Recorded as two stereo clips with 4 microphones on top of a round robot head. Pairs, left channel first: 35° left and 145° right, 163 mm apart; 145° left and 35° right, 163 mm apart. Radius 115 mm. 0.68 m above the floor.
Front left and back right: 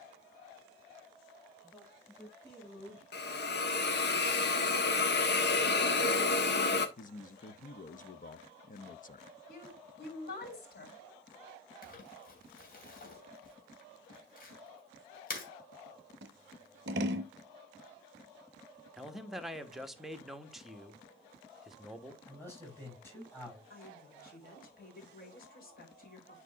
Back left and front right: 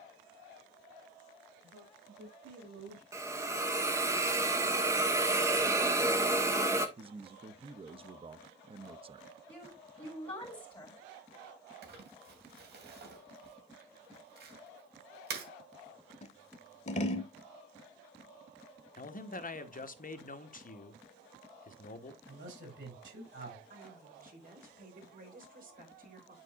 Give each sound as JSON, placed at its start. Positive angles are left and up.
{"t": 1.6, "sound": "a woman speaking", "azimuth_deg": -50, "distance_m": 7.5}
{"t": 3.1, "sound": "a hiss", "azimuth_deg": 35, "distance_m": 1.4}
{"t": 7.0, "sound": "a man speaking", "azimuth_deg": 15, "distance_m": 0.7}
{"t": 9.5, "sound": "a woman speaking", "azimuth_deg": 65, "distance_m": 4.0}
{"t": 11.8, "sound": "crumpling", "azimuth_deg": -5, "distance_m": 2.5}
{"t": 16.2, "sound": "scissors", "azimuth_deg": -165, "distance_m": 0.6}
{"t": 19.0, "sound": "a man speaking", "azimuth_deg": 130, "distance_m": 1.2}
{"t": 22.3, "sound": "a man speaking", "azimuth_deg": -40, "distance_m": 5.5}
{"t": 23.7, "sound": "a woman speaking", "azimuth_deg": 0, "distance_m": 3.5}